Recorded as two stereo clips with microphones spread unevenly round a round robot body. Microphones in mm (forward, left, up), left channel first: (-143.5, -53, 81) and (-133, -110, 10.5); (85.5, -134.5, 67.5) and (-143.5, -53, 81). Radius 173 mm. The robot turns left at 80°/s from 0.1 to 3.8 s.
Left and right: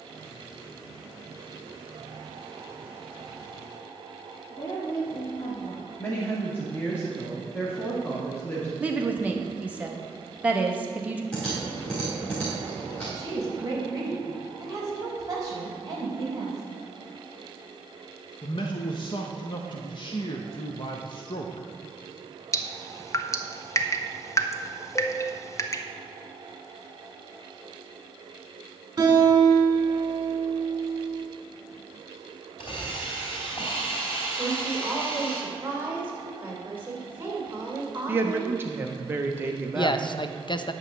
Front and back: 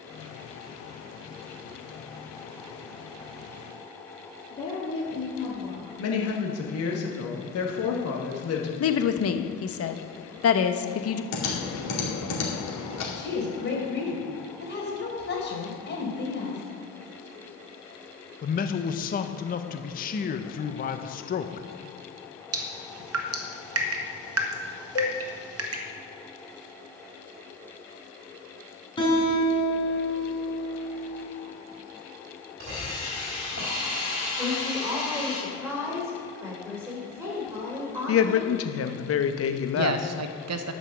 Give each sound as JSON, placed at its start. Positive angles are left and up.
{"t": 4.5, "sound": "a woman speaking", "azimuth_deg": 45, "distance_m": 1.6}
{"t": 6.0, "sound": "a woman speaking", "azimuth_deg": 0, "distance_m": 1.9}
{"t": 8.8, "sound": "a woman speaking", "azimuth_deg": -45, "distance_m": 1.1}
{"t": 11.3, "sound": "typing on a keyboard", "azimuth_deg": 10, "distance_m": 2.5}
{"t": 13.2, "sound": "a woman speaking", "azimuth_deg": -70, "distance_m": 4.0}
{"t": 18.4, "sound": "a man speaking", "azimuth_deg": 25, "distance_m": 0.7}
{"t": 22.5, "sound": "dripping", "azimuth_deg": 180, "distance_m": 1.2}
{"t": 24.9, "sound": "a cowbell", "azimuth_deg": 45, "distance_m": 0.5}
{"t": 29.0, "sound": "a guitar", "azimuth_deg": -90, "distance_m": 4.5}
{"t": 32.6, "sound": "a hiss", "azimuth_deg": 100, "distance_m": 3.0}
{"t": 34.4, "sound": "a woman speaking", "azimuth_deg": -120, "distance_m": 4.5}
{"t": 38.1, "sound": "a woman speaking", "azimuth_deg": -50, "distance_m": 1.0}
{"t": 39.8, "sound": "a man speaking", "azimuth_deg": 150, "distance_m": 0.8}